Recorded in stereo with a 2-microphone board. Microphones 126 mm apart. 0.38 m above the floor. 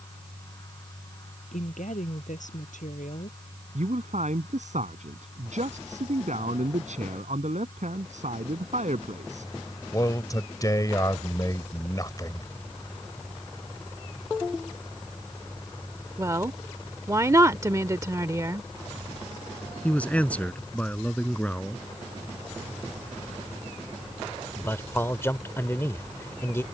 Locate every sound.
1.5 s a woman speaking: 80° left
3.8 s a man speaking: 70° right (ahead or behind)
9.9 s a man speaking: 30° left (ahead or behind)
16.2 s a woman speaking: 25° right (ahead or behind)
19.8 s a man speaking: 10° left (ahead or behind)
24.6 s a man speaking: 20° left (ahead or behind)